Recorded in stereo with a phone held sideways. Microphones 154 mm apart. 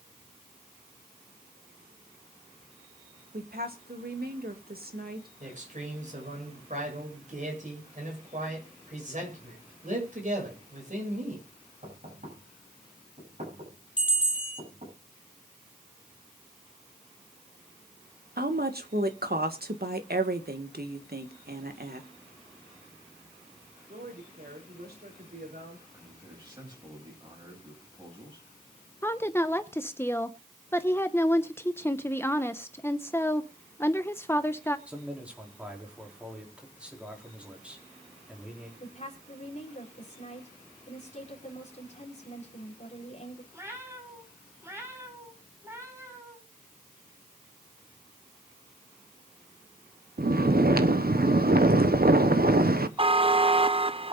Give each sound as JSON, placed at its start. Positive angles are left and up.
{"t": 3.3, "sound": "a woman speaking", "side_deg": -80, "distance_m": 2.0}
{"t": 5.4, "sound": "a man speaking", "side_deg": -55, "distance_m": 8.0}
{"t": 11.8, "sound": "knocking", "side_deg": -55, "distance_m": 8.5}
{"t": 14.0, "sound": "a bell", "side_deg": 30, "distance_m": 2.5}
{"t": 18.4, "sound": "a woman speaking", "side_deg": -85, "distance_m": 1.7}
{"t": 23.9, "sound": "a woman speaking", "side_deg": -85, "distance_m": 4.0}
{"t": 25.9, "sound": "a man speaking", "side_deg": -30, "distance_m": 8.5}
{"t": 29.0, "sound": "a woman speaking", "side_deg": 15, "distance_m": 0.8}
{"t": 34.9, "sound": "a man speaking", "side_deg": -5, "distance_m": 4.5}
{"t": 38.8, "sound": "a woman speaking", "side_deg": 50, "distance_m": 4.0}
{"t": 43.5, "sound": "a cat meowing", "side_deg": -15, "distance_m": 4.0}
{"t": 50.2, "sound": "snoring", "side_deg": -75, "distance_m": 1.0}
{"t": 53.0, "sound": "a buzzer", "side_deg": -35, "distance_m": 0.6}